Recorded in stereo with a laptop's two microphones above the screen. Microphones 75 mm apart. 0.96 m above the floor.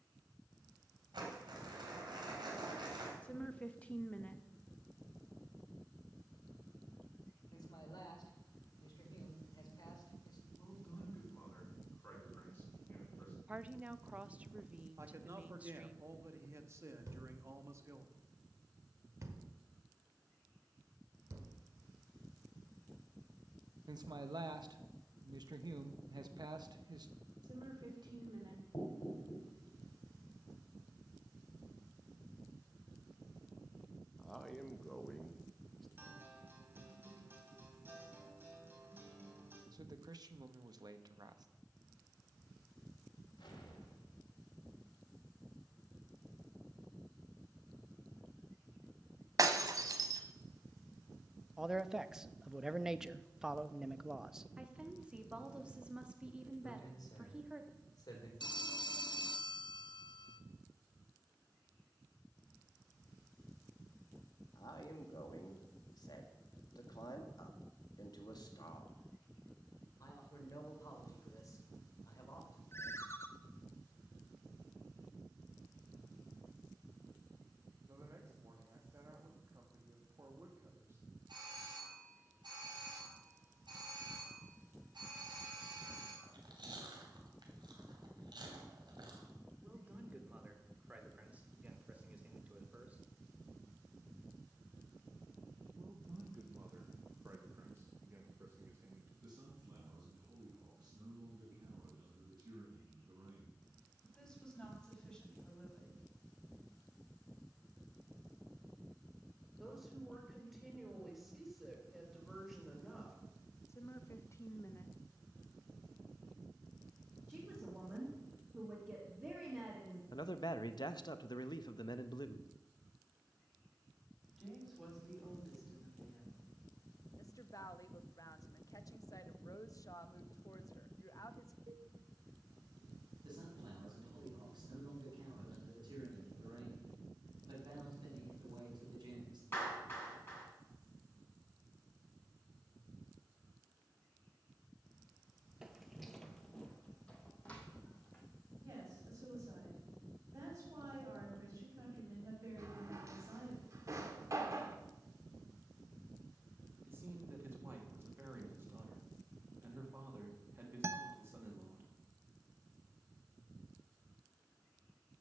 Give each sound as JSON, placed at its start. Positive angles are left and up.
{"t": 1.1, "sound": "crumpling", "side_deg": -90, "distance_m": 4.0}
{"t": 3.2, "sound": "a woman speaking", "side_deg": 15, "distance_m": 0.7}
{"t": 7.5, "sound": "a man speaking", "side_deg": 65, "distance_m": 2.5}
{"t": 10.6, "sound": "a man speaking", "side_deg": 30, "distance_m": 7.0}
{"t": 13.5, "sound": "a woman speaking", "side_deg": -15, "distance_m": 0.7}
{"t": 15.0, "sound": "a man speaking", "side_deg": -35, "distance_m": 1.5}
{"t": 17.1, "sound": "a thud", "side_deg": -45, "distance_m": 1.1}
{"t": 23.9, "sound": "a man speaking", "side_deg": -65, "distance_m": 0.8}
{"t": 27.4, "sound": "a woman speaking", "side_deg": -75, "distance_m": 3.0}
{"t": 28.7, "sound": "knocking", "side_deg": 85, "distance_m": 3.0}
{"t": 34.2, "sound": "a man speaking", "side_deg": 5, "distance_m": 1.1}
{"t": 36.0, "sound": "a guitar", "side_deg": -30, "distance_m": 3.5}
{"t": 39.7, "sound": "a man speaking", "side_deg": -60, "distance_m": 0.9}
{"t": 43.4, "sound": "an explosion", "side_deg": 85, "distance_m": 2.5}
{"t": 49.4, "sound": "breaking glass", "side_deg": -55, "distance_m": 1.3}
{"t": 51.6, "sound": "a man speaking", "side_deg": -5, "distance_m": 0.7}
{"t": 54.6, "sound": "a woman speaking", "side_deg": -15, "distance_m": 1.7}
{"t": 56.6, "sound": "a man speaking", "side_deg": 60, "distance_m": 4.0}
{"t": 58.4, "sound": "a phone ringing", "side_deg": 75, "distance_m": 0.7}
{"t": 64.5, "sound": "a man speaking", "side_deg": 65, "distance_m": 1.9}
{"t": 70.0, "sound": "a man speaking", "side_deg": 50, "distance_m": 3.5}
{"t": 72.7, "sound": "a ringtone", "side_deg": 35, "distance_m": 1.0}
{"t": 77.9, "sound": "a man speaking", "side_deg": -40, "distance_m": 1.9}
{"t": 81.3, "sound": "a doorbell", "side_deg": -80, "distance_m": 7.5}
{"t": 86.2, "sound": "chewing", "side_deg": -80, "distance_m": 2.5}
{"t": 89.6, "sound": "a man speaking", "side_deg": -20, "distance_m": 2.5}
{"t": 95.8, "sound": "a man speaking", "side_deg": -35, "distance_m": 1.1}
{"t": 99.2, "sound": "a man speaking", "side_deg": -60, "distance_m": 5.0}
{"t": 104.0, "sound": "a woman speaking", "side_deg": 10, "distance_m": 5.5}
{"t": 109.6, "sound": "a woman speaking", "side_deg": 0, "distance_m": 5.0}
{"t": 113.7, "sound": "a woman speaking", "side_deg": 40, "distance_m": 0.7}
{"t": 117.3, "sound": "a woman speaking", "side_deg": -25, "distance_m": 2.0}
{"t": 120.1, "sound": "a man speaking", "side_deg": 70, "distance_m": 0.7}
{"t": 124.4, "sound": "a woman speaking", "side_deg": 0, "distance_m": 4.5}
{"t": 127.2, "sound": "a woman speaking", "side_deg": 50, "distance_m": 0.8}
{"t": 131.7, "sound": "a cowbell", "side_deg": -80, "distance_m": 1.9}
{"t": 133.2, "sound": "a man speaking", "side_deg": -80, "distance_m": 6.5}
{"t": 139.5, "sound": "a clap", "side_deg": 30, "distance_m": 6.5}
{"t": 145.6, "sound": "footsteps", "side_deg": -10, "distance_m": 1.0}
{"t": 148.6, "sound": "a woman speaking", "side_deg": -50, "distance_m": 6.0}
{"t": 152.6, "sound": "a drawer", "side_deg": -45, "distance_m": 1.7}
{"t": 156.9, "sound": "a man speaking", "side_deg": -30, "distance_m": 2.0}
{"t": 160.8, "sound": "a guitar", "side_deg": -35, "distance_m": 0.5}